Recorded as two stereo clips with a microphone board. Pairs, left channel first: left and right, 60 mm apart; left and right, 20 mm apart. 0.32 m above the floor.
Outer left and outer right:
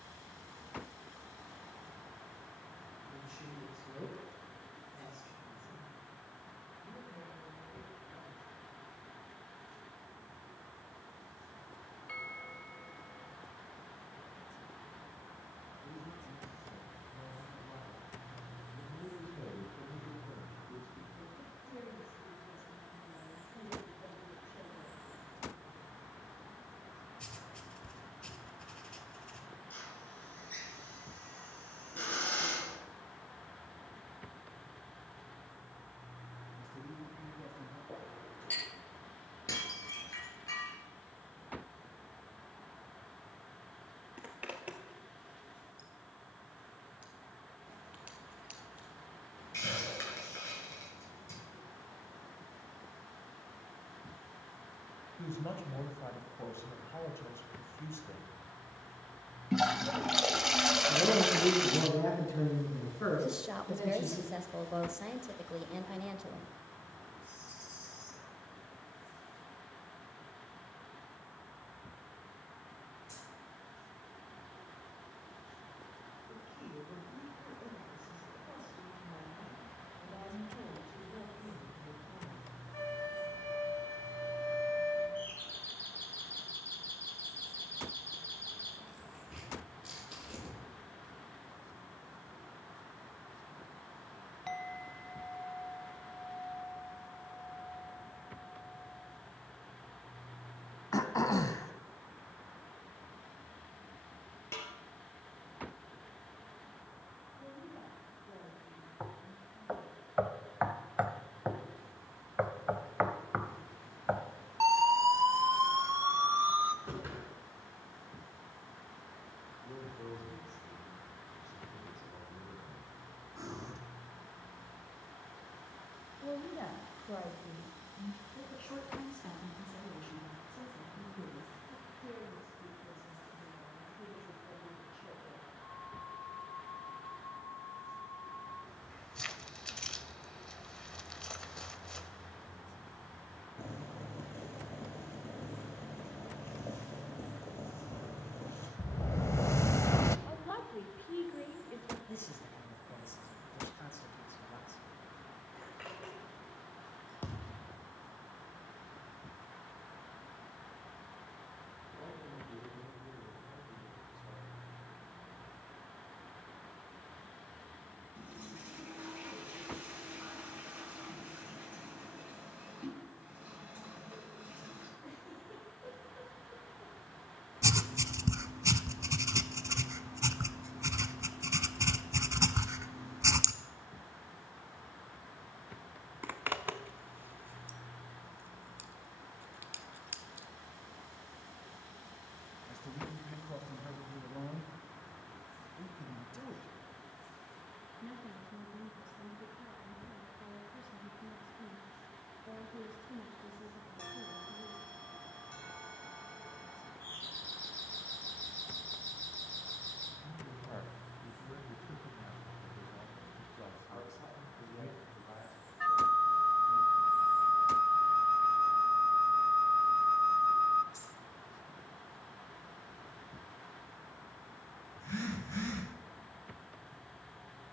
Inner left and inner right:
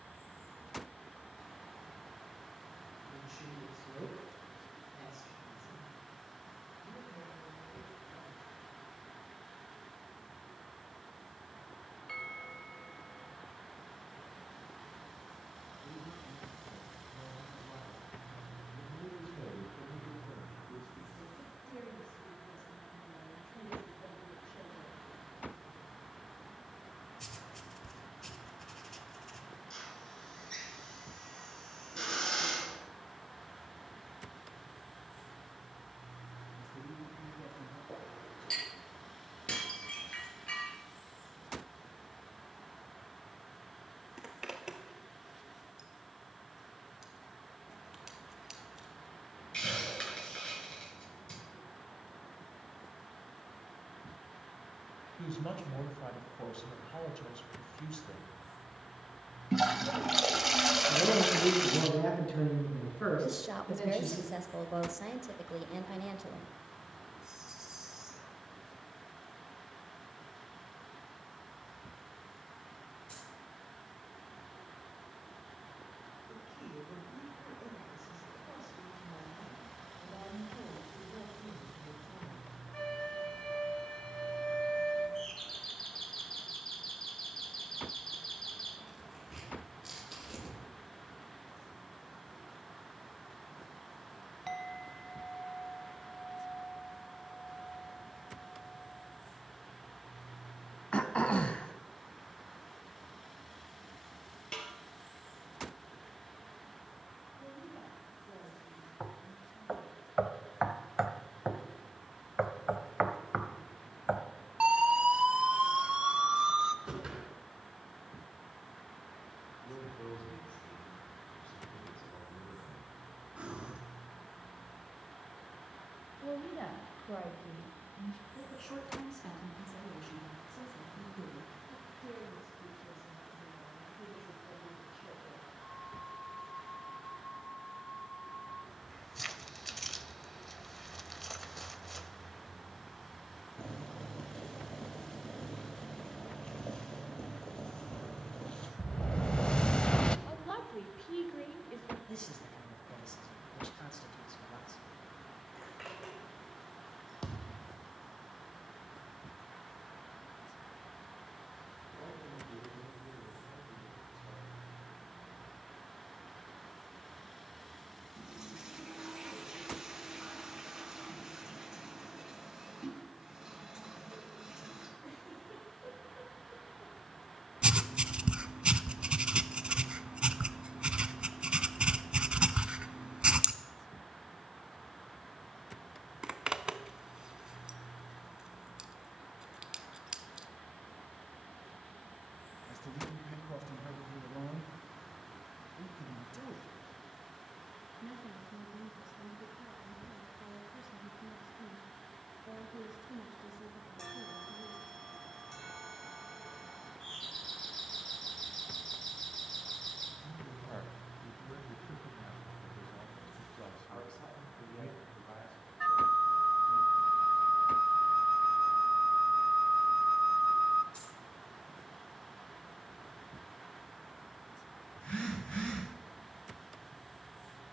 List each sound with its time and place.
3.0 s a woman speaking: 10° right (ahead or behind), 6 m
6.8 s a man speaking: 20° left (ahead or behind), 5 m
12.1 s a bell: 25° left (ahead or behind), 1.3 m
15.8 s a man speaking: 65° left (ahead or behind), 2.5 m
18.7 s a man speaking: 30° left (ahead or behind), 6 m
21.4 s a woman speaking: 40° left (ahead or behind), 6.5 m
27.2 s writing: 15° left (ahead or behind), 1.8 m
29.7 s a drill: 30° left (ahead or behind), 4 m
36.6 s a man speaking: 5° left (ahead or behind), 5.5 m
37.9 s a clink: 30° left (ahead or behind), 9.5 m
39.5 s dishes clattering: 65° left (ahead or behind), 4 m
44.2 s a zipper: 25° right (ahead or behind), 2.0 m
49.5 s a hiss: 55° left (ahead or behind), 5.5 m
55.2 s a woman speaking: 45° left (ahead or behind), 2 m
59.5 s a toilet flushing: 5° right (ahead or behind), 1.0 m
60.9 s a man speaking: 55° left (ahead or behind), 4.5 m
63.2 s a woman speaking: 10° right (ahead or behind), 1.3 m
67.2 s a rattle: 20° right (ahead or behind), 3.5 m
73.1 s a dropped coin: 70° left (ahead or behind), 7 m
76.3 s a woman speaking: 15° right (ahead or behind), 8 m
82.7 s a flute: 55° left (ahead or behind), 3 m
85.2 s a doorbell: 35° left (ahead or behind), 3 m
88.9 s tearing paper: 10° right (ahead or behind), 7.5 m
94.5 s a clink: 10° left (ahead or behind), 1.3 m
100.9 s throat clearing: 75° left (ahead or behind), 1.0 m
104.5 s a snare drum: 50° left (ahead or behind), 4 m
107.3 s a woman speaking: 60° left (ahead or behind), 10 m
109.0 s knocking: 25° right (ahead or behind), 1.1 m
114.6 s a siren: 65° right (ahead or behind), 2.5 m; by 116.8 s 25° right (ahead or behind), 1.0 m
116.8 s a whoosh: 35° right (ahead or behind), 3.5 m
119.7 s a man speaking: 80° left, 7.5 m
123.3 s breathing: 75° right (ahead or behind), 2 m
126.2 s a woman speaking: 40° left (ahead or behind), 1.4 m
128.3 s a woman speaking: 20° left (ahead or behind), 4 m
131.7 s a woman speaking: 5° right (ahead or behind), 8 m
135.6 s a flute: 10° left (ahead or behind), 9.5 m
138.7 s keys jangling: 15° left (ahead or behind), 0.8 m
143.6 s boiling: 45° left (ahead or behind), 2.5 m
148.8 s an explosion: 55° left (ahead or behind), 0.5 m
150.3 s a woman speaking: 35° left (ahead or behind), 1.1 m
152.1 s a man speaking: 40° left (ahead or behind), 2.0 m
155.6 s a zipper: 15° right (ahead or behind), 8.5 m
157.2 s a thud: 35° left (ahead or behind), 1.6 m
161.9 s a man speaking: centre (ahead or behind), 8 m
168.2 s a toilet flushing: 25° right (ahead or behind), 3 m
175.0 s a giggle: 5° left (ahead or behind), 6 m
177.6 s writing: 60° right (ahead or behind), 0.5 m
186.2 s a zipper: 35° right (ahead or behind), 0.7 m
192.7 s a man speaking: 10° left (ahead or behind), 1.6 m
198.0 s a woman speaking: 15° right (ahead or behind), 3.5 m
204.0 s a bell: 20° left (ahead or behind), 2.5 m
207.0 s a doorbell: 35° left (ahead or behind), 6.5 m
210.2 s a man speaking: 45° left (ahead or behind), 1.7 m
213.9 s a man speaking: 60° left (ahead or behind), 3.5 m
215.8 s a flute: 10° right (ahead or behind), 0.5 m
220.9 s a dropped coin: 65° left (ahead or behind), 9.5 m
224.9 s a phone buzzing: 70° left (ahead or behind), 7 m